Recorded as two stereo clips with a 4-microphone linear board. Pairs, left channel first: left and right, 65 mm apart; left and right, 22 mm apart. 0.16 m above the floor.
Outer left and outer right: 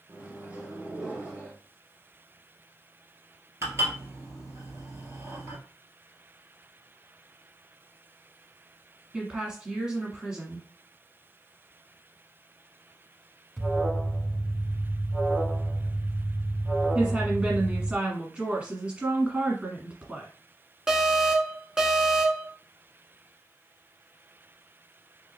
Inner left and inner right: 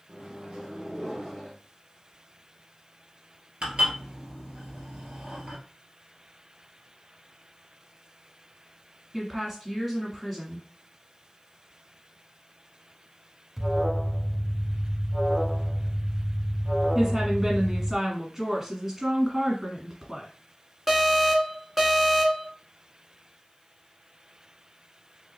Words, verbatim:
He had passed years in a prison. His having been in the asylum of Jorce is a strong card for him to play.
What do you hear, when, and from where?
0.1 s a microwave: 25° right (ahead or behind), 1.9 m
3.6 s dishes clattering: 45° right (ahead or behind), 1.7 m
9.1 s a woman speaking: 10° right (ahead or behind), 1.3 m
13.6 s an alarm: 5° left (ahead or behind), 0.8 m
16.9 s a woman speaking: 20° right (ahead or behind), 1.2 m
20.9 s an alarm: 10° right (ahead or behind), 1.0 m